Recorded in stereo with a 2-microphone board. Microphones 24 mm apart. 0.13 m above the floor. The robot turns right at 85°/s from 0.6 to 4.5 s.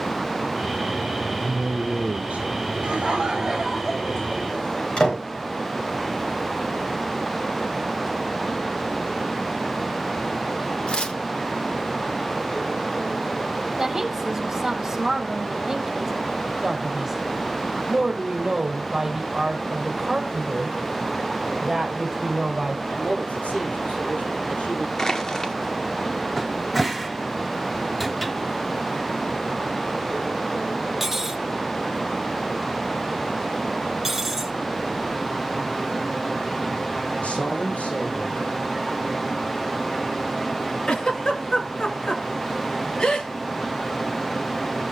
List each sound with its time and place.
1.4 s a man speaking: 155° right, 4 m; by 2.7 s 45° right, 4 m
2.8 s laughter: 75° right, 2.5 m; by 4.8 s 65° left, 2.5 m
5.0 s a door slam: 45° left (ahead or behind), 7.5 m
10.9 s tearing paper: 40° left (ahead or behind), 1.5 m
13.8 s a woman speaking: 15° right (ahead or behind), 4.5 m
16.6 s a man speaking: 15° right (ahead or behind), 4 m
22.9 s a man speaking: 75° left (ahead or behind), 7.5 m
25.0 s crushing: 25° left (ahead or behind), 1.3 m
26.4 s a cupboard door: 5° left (ahead or behind), 1.2 m
31.0 s cutlery clinking: 10° right (ahead or behind), 1.7 m
37.2 s a man speaking: 70° left (ahead or behind), 6 m
40.9 s a giggle: 40° left (ahead or behind), 2 m